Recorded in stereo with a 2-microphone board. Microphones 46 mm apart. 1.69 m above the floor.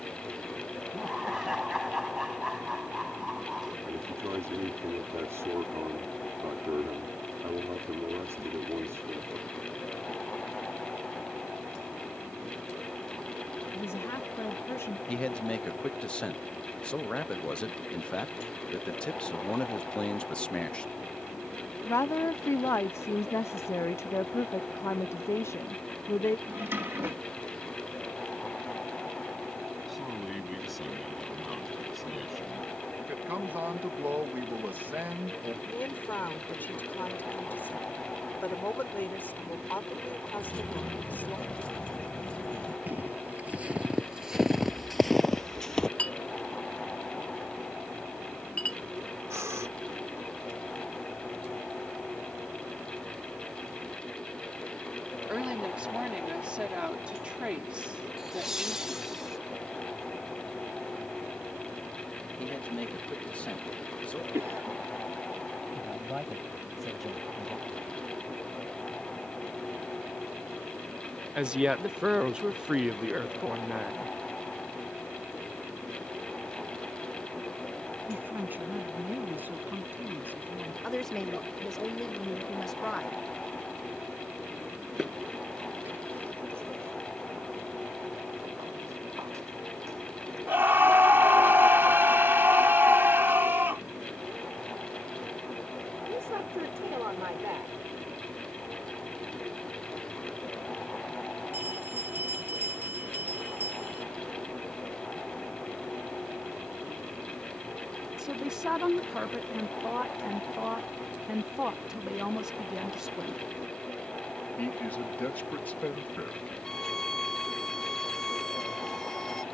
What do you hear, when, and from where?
0.9 s laughter: 10° right (ahead or behind)
3.9 s a man speaking: 65° right (ahead or behind)
8.4 s a squeak: 65° right (ahead or behind)
13.7 s a woman speaking: 55° left (ahead or behind)
15.1 s a man speaking: 20° left (ahead or behind)
21.9 s a woman speaking: 60° left (ahead or behind)
26.5 s a drawer: 45° right (ahead or behind)
29.9 s a man speaking: centre (ahead or behind)
33.0 s a man speaking: 40° right (ahead or behind)
35.6 s a woman speaking: 40° left (ahead or behind)
40.4 s keys jangling: 25° left (ahead or behind)
42.9 s footsteps: 35° right (ahead or behind); by 45.9 s 15° left (ahead or behind)
46.0 s a clink: 25° left (ahead or behind)
49.3 s breathing: 70° right (ahead or behind)
55.3 s a woman speaking: 20° right (ahead or behind)
58.2 s laughter: 10° right (ahead or behind)
62.4 s a man speaking: 30° left (ahead or behind)
64.3 s a cough: 60° right (ahead or behind)
65.8 s a man speaking: centre (ahead or behind)
71.3 s a woman speaking: 15° right (ahead or behind)
78.1 s a woman speaking: 35° right (ahead or behind)
80.8 s a woman speaking: 10° left (ahead or behind)
85.0 s footsteps: 10° right (ahead or behind); by 90.4 s 75° right (ahead or behind)
90.5 s a scream: 45° right (ahead or behind)
96.1 s a woman speaking: 60° right (ahead or behind)
101.5 s a bell: 40° right (ahead or behind)
108.2 s a woman speaking: 10° right (ahead or behind)
114.6 s a man speaking: 35° left (ahead or behind)
116.6 s a violin: 10° left (ahead or behind)